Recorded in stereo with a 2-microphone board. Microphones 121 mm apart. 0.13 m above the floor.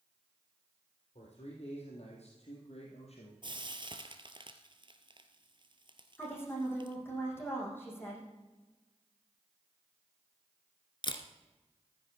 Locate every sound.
1.1 s a man speaking: 70° left (ahead or behind), 4 m
3.4 s frying: 45° right (ahead or behind), 1.1 m
6.2 s a woman speaking: 20° left (ahead or behind), 6 m
11.0 s a camera shutter: 45° left (ahead or behind), 1.3 m